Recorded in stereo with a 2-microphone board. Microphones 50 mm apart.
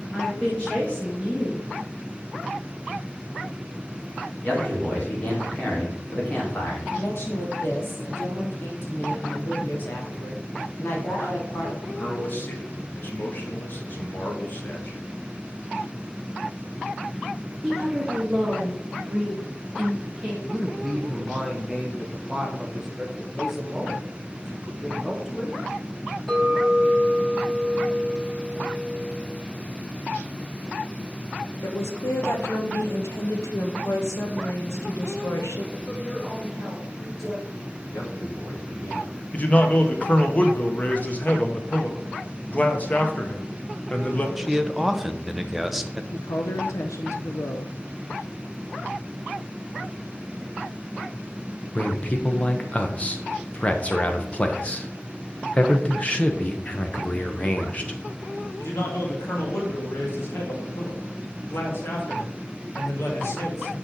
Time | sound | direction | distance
0.1 | a woman speaking | 25° left (ahead or behind) | 1.9 m
4.4 | a man speaking | 30° left (ahead or behind) | 3 m
6.8 | a woman speaking | 45° left (ahead or behind) | 2.5 m
11.9 | a man speaking | 40° left (ahead or behind) | 1.4 m
17.6 | a woman speaking | 10° right (ahead or behind) | 2.5 m
20.4 | a man speaking | 5° right (ahead or behind) | 0.9 m
26.3 | a clink | centre (ahead or behind) | 3.5 m
31.6 | a woman speaking | 75° left (ahead or behind) | 1.3 m
35.9 | a woman speaking | centre (ahead or behind) | 4 m
37.9 | a man speaking | 55° left (ahead or behind) | 2.5 m
39.3 | a man speaking | 30° left (ahead or behind) | 1.1 m
44.4 | a man speaking | 5° right (ahead or behind) | 0.7 m
46.1 | a woman speaking | 75° left (ahead or behind) | 0.5 m
51.8 | a man speaking | 25° left (ahead or behind) | 1.0 m
58.6 | a man speaking | 55° left (ahead or behind) | 1.6 m